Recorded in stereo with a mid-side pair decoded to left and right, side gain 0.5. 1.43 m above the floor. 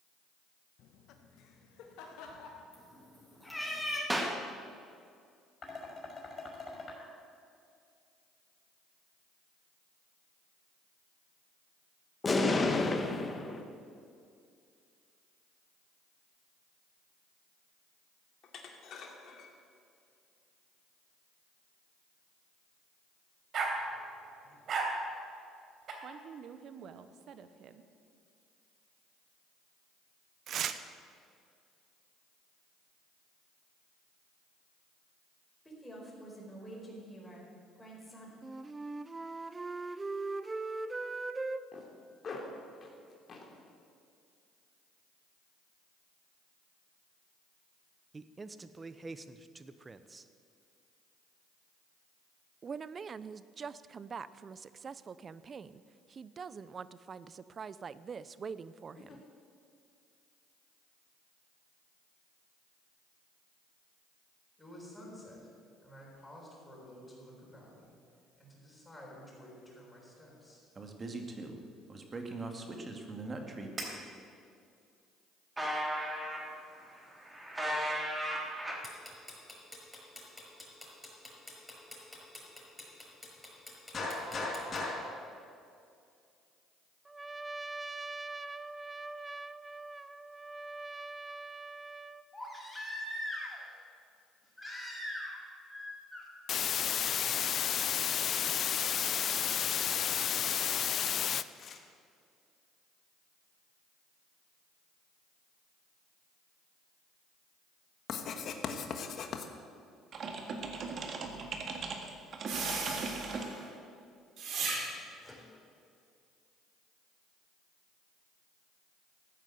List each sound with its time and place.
0.8 s laughter: 70° left, 1.1 m; by 2.6 s 75° left, 3 m
2.7 s a cat meowing: 5° left, 5 m
4.1 s a clap: 10° right, 2 m
5.6 s dishes clattering: 40° left, 5.5 m
12.2 s an explosion: 25° left, 1.5 m
18.4 s dishes clattering: 55° left, 2 m
23.5 s a dog barking: 55° right, 3 m
26.0 s a woman speaking: 60° right, 1.0 m
30.5 s tearing paper: 60° right, 0.8 m
35.6 s a woman speaking: 10° left, 5 m
38.4 s a flute: 20° right, 0.6 m
41.7 s a zipper: 40° left, 3 m
48.1 s a man speaking: 25° right, 0.9 m
52.6 s a woman speaking: 40° right, 0.5 m
59.0 s a giggle: 45° left, 3.5 m
64.6 s a man speaking: 10° left, 7 m
70.8 s a man speaking: 30° right, 2 m
73.8 s breaking glass: 40° right, 3 m
75.6 s a buzzer: 15° right, 3 m
78.8 s ticking: 5° left, 6.5 m
83.9 s a gunshot: 40° left, 5 m
87.0 s a trumpet: 20° right, 0.5 m
92.3 s a baby crying: 10° left, 6 m
96.5 s a hiss: 50° left, 0.5 m
101.5 s tearing paper: 50° left, 1.6 m
108.1 s writing: 55° left, 1.4 m
110.1 s typing on a keyboard: 50° right, 1.8 m
112.5 s a whoosh: 65° right, 4 m
115.2 s a microwave: 15° left, 4.5 m